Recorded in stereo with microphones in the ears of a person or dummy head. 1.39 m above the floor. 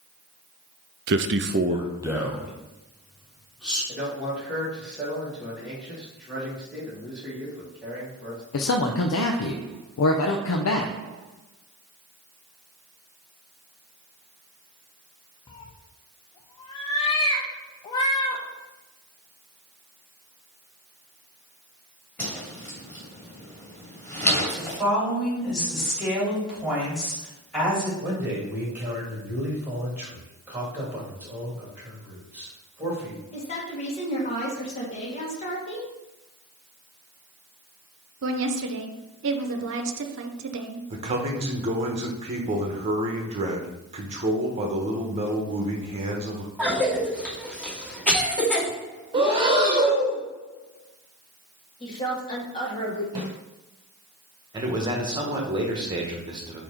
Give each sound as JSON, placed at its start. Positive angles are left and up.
{"t": 1.1, "sound": "a man speaking", "side_deg": -50, "distance_m": 0.6}
{"t": 3.9, "sound": "a man speaking", "side_deg": -5, "distance_m": 2.0}
{"t": 8.5, "sound": "a man speaking", "side_deg": 70, "distance_m": 0.6}
{"t": 15.5, "sound": "a cat meowing", "side_deg": 20, "distance_m": 0.7}
{"t": 22.2, "sound": "a whoosh", "side_deg": 10, "distance_m": 3.0}
{"t": 24.6, "sound": "a woman speaking", "side_deg": 0, "distance_m": 3.5}
{"t": 28.0, "sound": "a man speaking", "side_deg": -10, "distance_m": 2.0}
{"t": 33.3, "sound": "a woman speaking", "side_deg": 35, "distance_m": 1.8}
{"t": 38.2, "sound": "a woman speaking", "side_deg": -65, "distance_m": 0.9}
{"t": 40.9, "sound": "a man speaking", "side_deg": -30, "distance_m": 1.2}
{"t": 46.6, "sound": "a cough", "side_deg": 5, "distance_m": 2.5}
{"t": 49.1, "sound": "breathing", "side_deg": -30, "distance_m": 1.7}
{"t": 51.8, "sound": "a woman speaking", "side_deg": 25, "distance_m": 2.5}
{"t": 53.1, "sound": "a snare drum", "side_deg": -20, "distance_m": 2.0}
{"t": 54.5, "sound": "a man speaking", "side_deg": -20, "distance_m": 1.4}